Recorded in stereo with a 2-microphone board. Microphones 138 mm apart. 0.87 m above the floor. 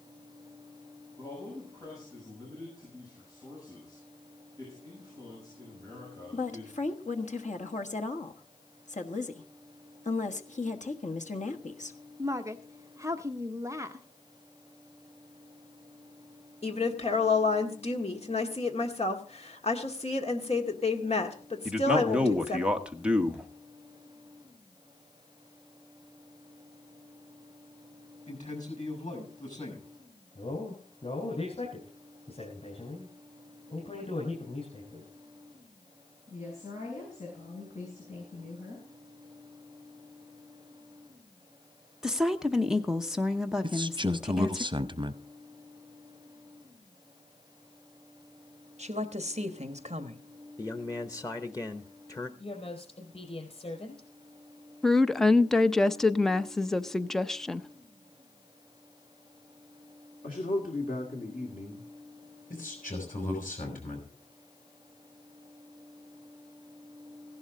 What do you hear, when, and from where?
1.2 s a man speaking: 30° left (ahead or behind), 6.5 m
6.3 s a woman speaking: 60° left (ahead or behind), 1.4 m
12.2 s a woman speaking: 20° right (ahead or behind), 0.8 m
16.6 s a woman speaking: 50° left (ahead or behind), 1.8 m
21.6 s a man speaking: 5° right (ahead or behind), 1.2 m
28.3 s a man speaking: 60° left (ahead or behind), 6.5 m
30.4 s a man speaking: 45° left (ahead or behind), 5 m
36.3 s a woman speaking: 60° left (ahead or behind), 6.5 m
42.0 s a woman speaking: 5° right (ahead or behind), 0.9 m
43.6 s a man speaking: 35° right (ahead or behind), 0.6 m
48.8 s a woman speaking: 55° right (ahead or behind), 1.3 m
50.6 s a man speaking: 25° left (ahead or behind), 0.8 m
52.4 s a woman speaking: 45° left (ahead or behind), 5 m
54.8 s a woman speaking: 5° left (ahead or behind), 0.5 m
60.2 s a man speaking: 80° left, 2 m
62.5 s a man speaking: 75° left (ahead or behind), 6 m